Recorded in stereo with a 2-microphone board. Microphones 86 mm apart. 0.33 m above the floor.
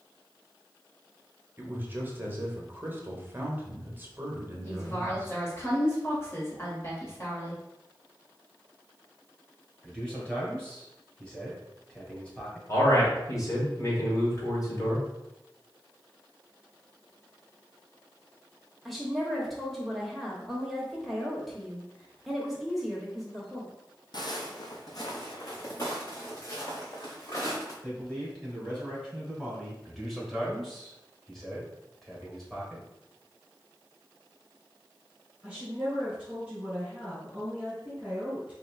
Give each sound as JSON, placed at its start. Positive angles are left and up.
{"t": 1.6, "sound": "a man speaking", "side_deg": -25, "distance_m": 1.0}
{"t": 4.6, "sound": "a woman speaking", "side_deg": 30, "distance_m": 1.7}
{"t": 9.8, "sound": "a man speaking", "side_deg": 10, "distance_m": 2.0}
{"t": 12.7, "sound": "a man speaking", "side_deg": 40, "distance_m": 1.8}
{"t": 18.9, "sound": "a woman speaking", "side_deg": 0, "distance_m": 0.9}
{"t": 24.1, "sound": "footsteps", "side_deg": 55, "distance_m": 0.6}
{"t": 27.8, "sound": "a man speaking", "side_deg": 10, "distance_m": 2.0}
{"t": 29.9, "sound": "a man speaking", "side_deg": 5, "distance_m": 1.6}
{"t": 35.4, "sound": "a woman speaking", "side_deg": -10, "distance_m": 1.8}